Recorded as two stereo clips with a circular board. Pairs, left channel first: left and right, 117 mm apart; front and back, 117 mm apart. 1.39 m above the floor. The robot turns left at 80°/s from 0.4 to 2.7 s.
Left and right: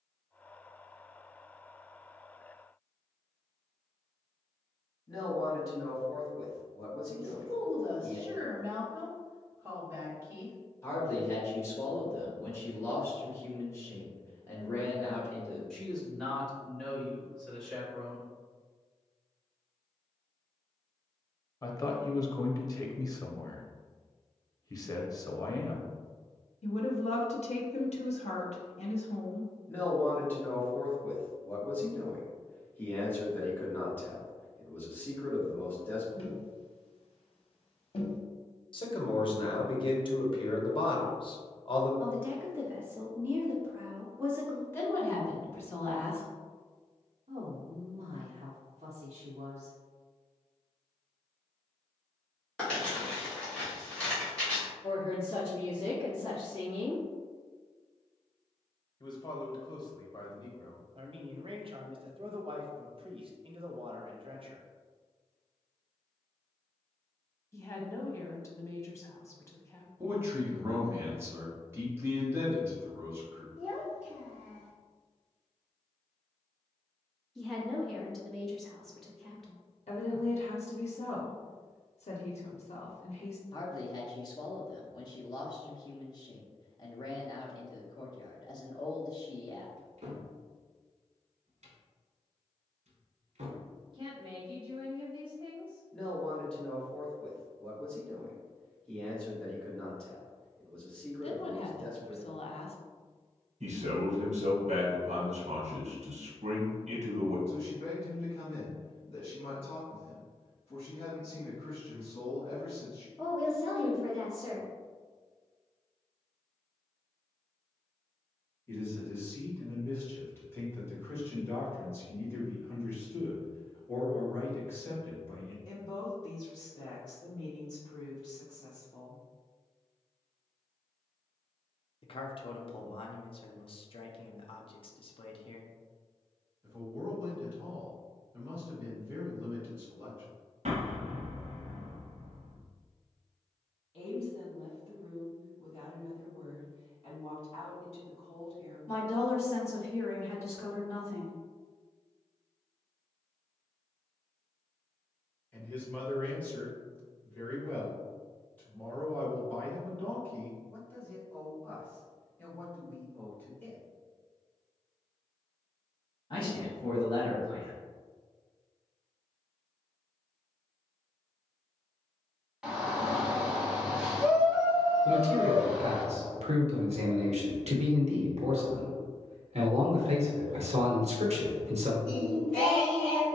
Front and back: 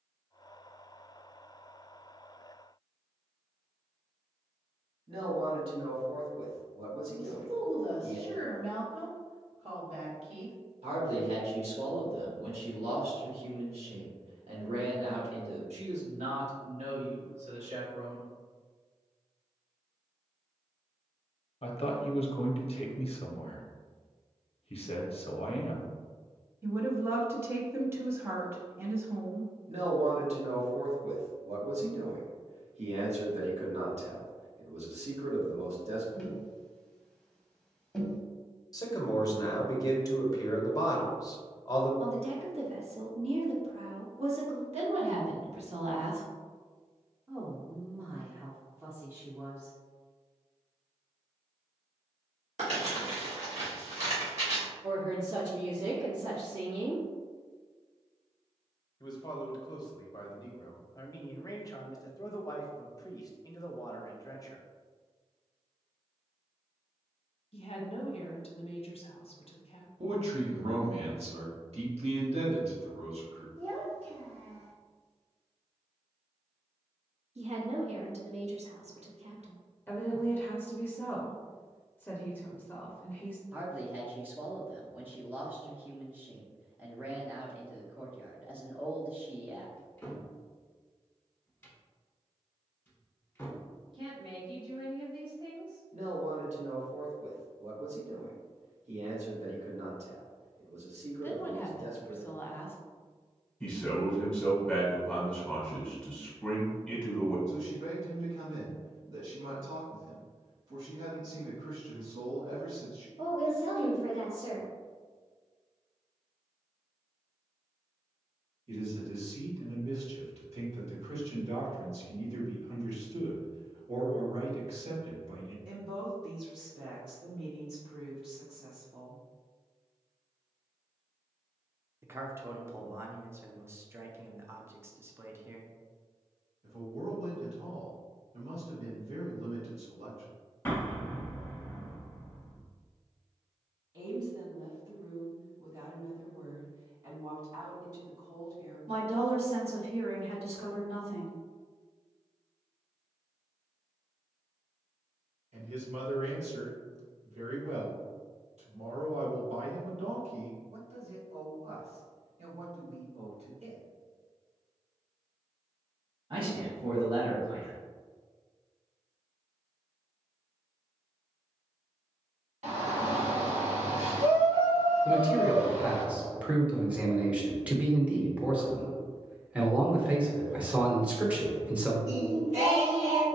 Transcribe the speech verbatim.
Nell wanted to know forthwith what was he doing. Swallow the He sugar, Malcolm, called back Keith. Hardly had she swallowed them when she lost her human shape and ran out into She does not know you, said the chaperone. I thought he was going to take me somewhere. He said, so I am. He would have loved to take them to his heart and his home. Nell wanted to know forthwith what was he doing. He answered that he could not tell. It was a secret of the most desperate. Sycamores now begin to appear in the bottoms. Although On the deck of the vessel, near the prow, was a gl- Then what happened? Priscilla asked. Oh my, how fussy she was. Or heard such music and such singing. He was followed closely by the Negro. Armenian rain charm is to throw the wife of a priest into the water and drench her. He had no heir to the major's house or to the capital. Poetry and romance are deeply indebted to the Rosicrucians. Your turn. He had no heir to the major's house or to the capital. Evidently it has to be so, said he to himself, and hastened. Hardly had she swallowed them when she lost her human shape and ran out into the courtyard as an old she-yak. Can't Maggie do any of these things? Nell wanted to know forthwith what was he doing. He answered that he could not tell. It was a secret Then of the what most happened? desperate. Priscilla asked. He settled himself back upon his haunches to spring into the water. So she begged him to come in, that she might talk with him, for she hadn't seen a Christian soul ever since she... What will sell him for that, sir? It is a deceit and a mischief to think that the Christian doctrines can either be understood or aright accepted by any. In both these respects, the meetings proved successful. The carved totem pole monuments are the most striking of the objects displayed here. If a world went at all, there must have been very limited selection. Ames then left the room without another word and walked out into the cold air. My duller sense of hearing had discovered nothing. And his mother answered, very well. Tomorrow I will buy him a donkey. What does it owe us, and what do we owe to it? I stand for the latter plan. The material of the palace proved on examination to be indeed porcelain, and along the face of it I saw an inscription in some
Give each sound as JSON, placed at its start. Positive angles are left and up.
{"t": 5.1, "sound": "a man speaking", "azimuth_deg": 145, "distance_m": 1.7}
{"t": 7.2, "sound": "a woman speaking", "azimuth_deg": -160, "distance_m": 1.5}
{"t": 10.8, "sound": "a man speaking", "azimuth_deg": 155, "distance_m": 1.3}
{"t": 15.7, "sound": "a man speaking", "azimuth_deg": 175, "distance_m": 1.4}
{"t": 21.6, "sound": "a man speaking", "azimuth_deg": 30, "distance_m": 0.6}
{"t": 26.6, "sound": "a woman speaking", "azimuth_deg": 110, "distance_m": 0.8}
{"t": 29.7, "sound": "a man speaking", "azimuth_deg": 165, "distance_m": 0.9}
{"t": 36.1, "sound": "tapping", "azimuth_deg": 85, "distance_m": 0.8}
{"t": 38.7, "sound": "a man speaking", "azimuth_deg": 55, "distance_m": 0.7}
{"t": 42.0, "sound": "a woman speaking", "azimuth_deg": -160, "distance_m": 1.0}
{"t": 44.7, "sound": "a woman speaking", "azimuth_deg": 160, "distance_m": 1.0}
{"t": 47.3, "sound": "a woman speaking", "azimuth_deg": -115, "distance_m": 0.8}
{"t": 52.6, "sound": "crumpling", "azimuth_deg": 170, "distance_m": 1.6}
{"t": 54.8, "sound": "a woman speaking", "azimuth_deg": 150, "distance_m": 1.6}
{"t": 59.0, "sound": "a man speaking", "azimuth_deg": 45, "distance_m": 0.7}
{"t": 61.0, "sound": "a man speaking", "azimuth_deg": -55, "distance_m": 0.6}
{"t": 67.5, "sound": "a woman speaking", "azimuth_deg": 25, "distance_m": 0.7}
{"t": 70.0, "sound": "a man speaking", "azimuth_deg": -160, "distance_m": 1.0}
{"t": 73.6, "sound": "a child speaking", "azimuth_deg": -170, "distance_m": 1.1}
{"t": 77.3, "sound": "a woman speaking", "azimuth_deg": 180, "distance_m": 0.9}
{"t": 79.9, "sound": "a woman speaking", "azimuth_deg": 70, "distance_m": 0.6}
{"t": 83.5, "sound": "a man speaking", "azimuth_deg": 115, "distance_m": 0.5}
{"t": 89.8, "sound": "a cupboard door", "azimuth_deg": -75, "distance_m": 0.9}
{"t": 93.9, "sound": "a woman speaking", "azimuth_deg": -145, "distance_m": 1.2}
{"t": 95.9, "sound": "a man speaking", "azimuth_deg": 170, "distance_m": 1.2}
{"t": 101.2, "sound": "a woman speaking", "azimuth_deg": 70, "distance_m": 0.5}
{"t": 103.6, "sound": "a man speaking", "azimuth_deg": -80, "distance_m": 0.9}
{"t": 107.5, "sound": "a man speaking", "azimuth_deg": 140, "distance_m": 1.4}
{"t": 113.2, "sound": "a woman speaking", "azimuth_deg": 180, "distance_m": 1.5}
{"t": 118.7, "sound": "a man speaking", "azimuth_deg": 160, "distance_m": 1.5}
{"t": 125.7, "sound": "a woman speaking", "azimuth_deg": 140, "distance_m": 0.6}
{"t": 132.0, "sound": "a man speaking", "azimuth_deg": 115, "distance_m": 0.5}
{"t": 136.6, "sound": "a man speaking", "azimuth_deg": -160, "distance_m": 1.5}
{"t": 140.7, "sound": "an explosion", "azimuth_deg": -70, "distance_m": 0.7}
{"t": 143.9, "sound": "a woman speaking", "azimuth_deg": 140, "distance_m": 1.5}
{"t": 148.9, "sound": "a woman speaking", "azimuth_deg": 155, "distance_m": 1.3}
{"t": 155.5, "sound": "a man speaking", "azimuth_deg": 165, "distance_m": 1.1}
{"t": 160.7, "sound": "a man speaking", "azimuth_deg": 165, "distance_m": 1.2}
{"t": 166.3, "sound": "a man speaking", "azimuth_deg": 135, "distance_m": 1.1}
{"t": 172.6, "sound": "a shout", "azimuth_deg": -175, "distance_m": 1.2}
{"t": 175.1, "sound": "a man speaking", "azimuth_deg": -105, "distance_m": 0.8}
{"t": 182.0, "sound": "singing", "azimuth_deg": 175, "distance_m": 1.5}